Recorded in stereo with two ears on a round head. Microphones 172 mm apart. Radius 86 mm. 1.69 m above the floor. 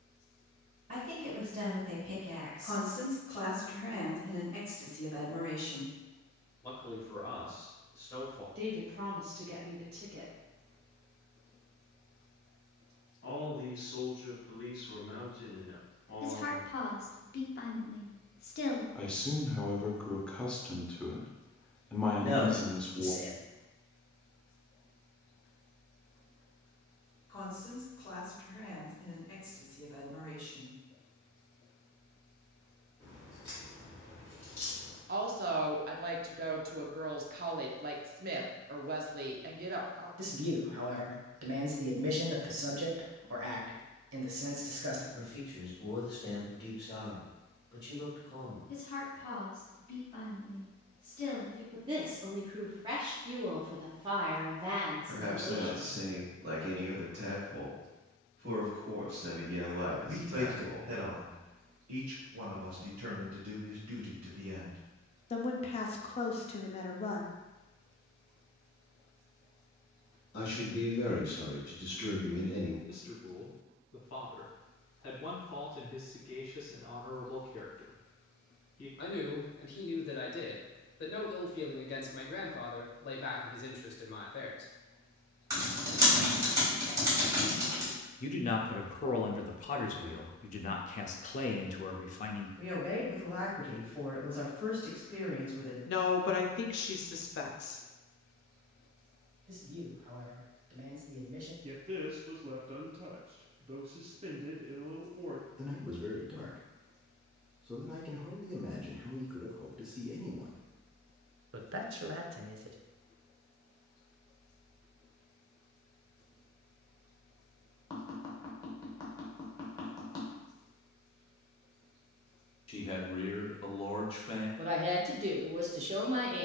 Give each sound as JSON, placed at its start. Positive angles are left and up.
{"t": 0.9, "sound": "a woman speaking", "side_deg": -45, "distance_m": 1.5}
{"t": 2.6, "sound": "a woman speaking", "side_deg": 25, "distance_m": 1.7}
{"t": 6.6, "sound": "a man speaking", "side_deg": 15, "distance_m": 1.3}
{"t": 8.6, "sound": "a woman speaking", "side_deg": -50, "distance_m": 1.0}
{"t": 13.2, "sound": "a man speaking", "side_deg": 60, "distance_m": 1.9}
{"t": 16.2, "sound": "a woman speaking", "side_deg": 55, "distance_m": 0.7}
{"t": 18.9, "sound": "a man speaking", "side_deg": 5, "distance_m": 0.7}
{"t": 22.1, "sound": "a man speaking", "side_deg": 60, "distance_m": 1.9}
{"t": 27.3, "sound": "a woman speaking", "side_deg": 25, "distance_m": 1.7}
{"t": 33.0, "sound": "a crack", "side_deg": 15, "distance_m": 1.8}
{"t": 35.1, "sound": "a woman speaking", "side_deg": -50, "distance_m": 0.6}
{"t": 40.2, "sound": "a man speaking", "side_deg": -75, "distance_m": 0.9}
{"t": 45.1, "sound": "a man speaking", "side_deg": 25, "distance_m": 1.9}
{"t": 48.7, "sound": "a woman speaking", "side_deg": 35, "distance_m": 2.0}
{"t": 51.7, "sound": "a woman speaking", "side_deg": -25, "distance_m": 0.6}
{"t": 55.1, "sound": "a man speaking", "side_deg": -60, "distance_m": 1.3}
{"t": 60.0, "sound": "a man speaking", "side_deg": -90, "distance_m": 0.8}
{"t": 65.3, "sound": "a woman speaking", "side_deg": 30, "distance_m": 0.6}
{"t": 70.3, "sound": "a man speaking", "side_deg": 55, "distance_m": 1.7}
{"t": 72.9, "sound": "a man speaking", "side_deg": 75, "distance_m": 1.7}
{"t": 79.0, "sound": "a man speaking", "side_deg": 60, "distance_m": 0.9}
{"t": 85.5, "sound": "typing on a keyboard", "side_deg": -20, "distance_m": 1.2}
{"t": 88.2, "sound": "a man speaking", "side_deg": 40, "distance_m": 0.6}
{"t": 92.6, "sound": "a woman speaking", "side_deg": -10, "distance_m": 1.3}
{"t": 95.9, "sound": "a woman speaking", "side_deg": 60, "distance_m": 0.6}
{"t": 99.5, "sound": "a man speaking", "side_deg": -40, "distance_m": 1.4}
{"t": 101.6, "sound": "a man speaking", "side_deg": -30, "distance_m": 0.6}
{"t": 105.6, "sound": "a man speaking", "side_deg": -5, "distance_m": 0.6}
{"t": 111.5, "sound": "a man speaking", "side_deg": -70, "distance_m": 0.5}
{"t": 117.9, "sound": "tapping", "side_deg": 20, "distance_m": 0.7}
{"t": 122.7, "sound": "a man speaking", "side_deg": 30, "distance_m": 0.7}
{"t": 124.6, "sound": "a woman speaking", "side_deg": -35, "distance_m": 0.7}